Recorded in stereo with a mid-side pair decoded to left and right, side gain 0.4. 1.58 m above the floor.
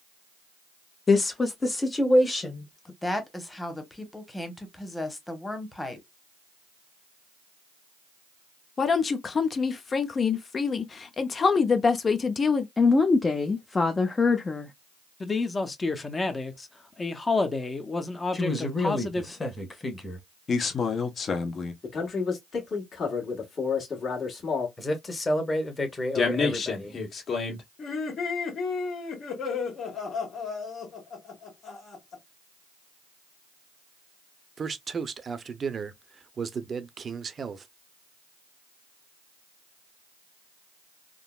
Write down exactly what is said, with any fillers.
This was the situation. That is how the people came to possess the worm pipe. Why don't you come to me frankly and freely and tell me the best way to deal with... And one day, Father heard her. To these austere fanatics, a holiday was an object of positive... She was a really positive... pathetic figure. He smiled sadly. The country was thickly covered with a forest of rather small... As if to celebrate the victory over everybody. Damnation, he exclaimed. First toast after dinner was the dead king's health.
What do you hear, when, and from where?
1.1 s a woman speaking: 40° left, 0.6 m; by 2.9 s 25° left, 1.6 m
3.0 s a woman speaking: 15° left, 1.2 m
8.8 s a woman speaking: 45° left, 0.6 m
12.8 s a woman speaking: 30° left, 0.6 m
15.2 s a man speaking: 30° left, 0.8 m
18.3 s a man speaking: 25° left, 1.5 m
20.5 s a man speaking: 50° left, 1.0 m
21.8 s a man speaking: 50° left, 1.5 m
24.8 s a man speaking: 35° left, 1.2 m
26.1 s a man speaking: 55° left, 1.6 m
27.8 s laughter: 65° left, 1.6 m
34.6 s a man speaking: 45° right, 0.6 m